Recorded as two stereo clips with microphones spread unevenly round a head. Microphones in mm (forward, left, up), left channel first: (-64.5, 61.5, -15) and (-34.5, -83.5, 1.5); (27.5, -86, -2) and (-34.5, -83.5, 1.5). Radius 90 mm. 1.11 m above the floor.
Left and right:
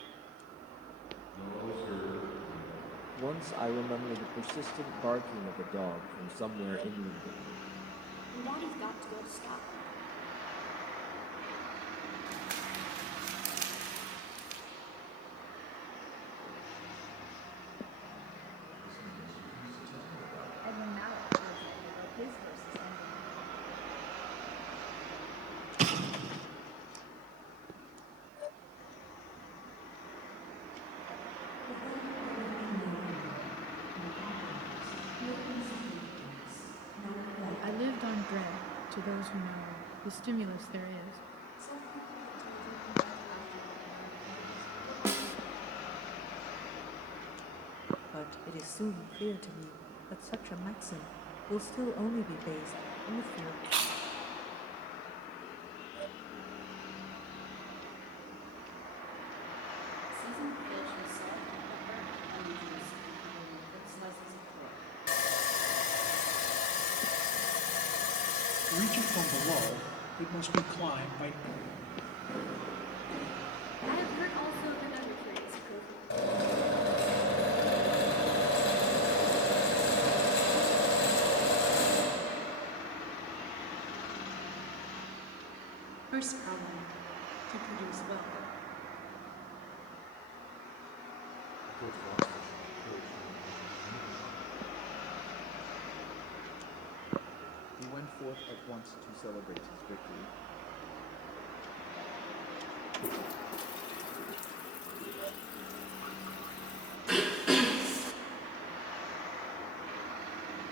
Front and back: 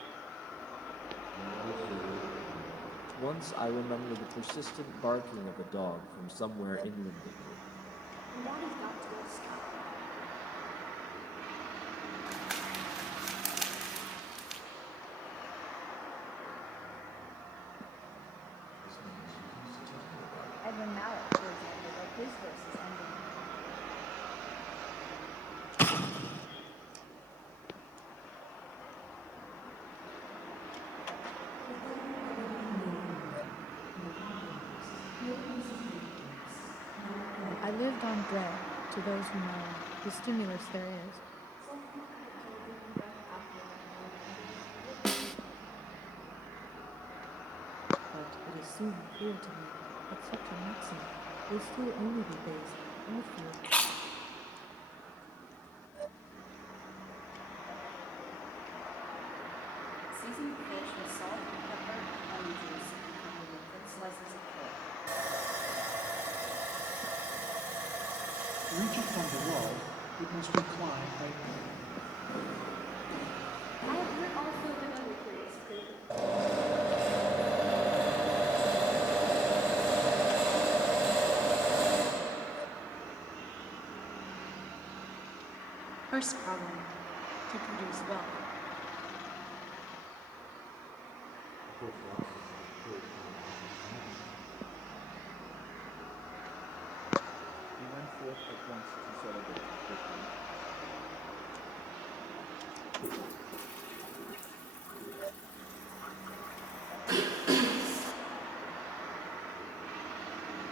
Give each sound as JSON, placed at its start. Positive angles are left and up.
{"t": 1.3, "sound": "a man speaking", "azimuth_deg": 75, "distance_m": 9.0}
{"t": 3.2, "sound": "a man speaking", "azimuth_deg": 0, "distance_m": 0.9}
{"t": 8.3, "sound": "a woman speaking", "azimuth_deg": 155, "distance_m": 3.0}
{"t": 12.3, "sound": "crumpling", "azimuth_deg": -95, "distance_m": 5.0}
{"t": 18.8, "sound": "a man speaking", "azimuth_deg": -10, "distance_m": 4.5}
{"t": 20.6, "sound": "a woman speaking", "azimuth_deg": -55, "distance_m": 1.2}
{"t": 25.8, "sound": "an explosion", "azimuth_deg": -40, "distance_m": 0.6}
{"t": 31.7, "sound": "a woman speaking", "azimuth_deg": 25, "distance_m": 7.0}
{"t": 37.6, "sound": "a woman speaking", "azimuth_deg": -50, "distance_m": 0.8}
{"t": 41.6, "sound": "a woman speaking", "azimuth_deg": 85, "distance_m": 4.0}
{"t": 45.0, "sound": "a snare drum", "azimuth_deg": -90, "distance_m": 0.6}
{"t": 48.1, "sound": "a woman speaking", "azimuth_deg": 175, "distance_m": 1.3}
{"t": 53.6, "sound": "chewing", "azimuth_deg": -70, "distance_m": 2.0}
{"t": 60.1, "sound": "a woman speaking", "azimuth_deg": -60, "distance_m": 3.0}
{"t": 65.1, "sound": "sawing", "azimuth_deg": 120, "distance_m": 1.4}
{"t": 68.7, "sound": "a man speaking", "azimuth_deg": 145, "distance_m": 1.7}
{"t": 71.4, "sound": "footsteps", "azimuth_deg": 35, "distance_m": 3.5}
{"t": 73.9, "sound": "a woman speaking", "azimuth_deg": 80, "distance_m": 3.0}
{"t": 76.1, "sound": "a drill", "azimuth_deg": 100, "distance_m": 5.5}
{"t": 86.1, "sound": "a woman speaking", "azimuth_deg": -80, "distance_m": 2.5}
{"t": 91.7, "sound": "a man speaking", "azimuth_deg": 115, "distance_m": 3.5}
{"t": 97.8, "sound": "a man speaking", "azimuth_deg": 130, "distance_m": 0.8}
{"t": 103.0, "sound": "a toilet flushing", "azimuth_deg": 50, "distance_m": 1.0}
{"t": 107.1, "sound": "throat clearing", "azimuth_deg": -170, "distance_m": 1.5}